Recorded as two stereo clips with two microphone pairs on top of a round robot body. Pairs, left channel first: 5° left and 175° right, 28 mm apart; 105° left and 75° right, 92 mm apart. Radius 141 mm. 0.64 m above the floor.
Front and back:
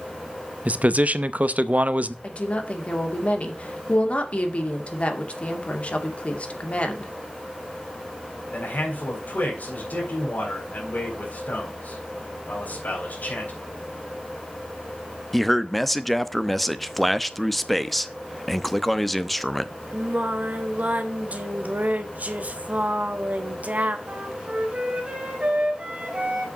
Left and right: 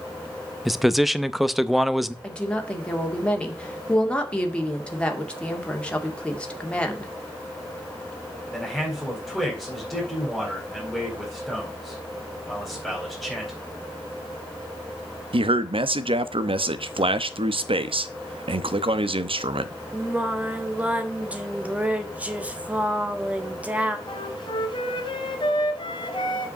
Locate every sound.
0.7 s a man speaking: 175° right, 0.8 m
2.2 s a woman speaking: 35° left, 2 m
8.5 s a man speaking: 15° left, 4 m
15.3 s a man speaking: 75° right, 0.9 m
19.9 s singing: 155° right, 1.3 m
24.1 s a flute: 135° left, 3 m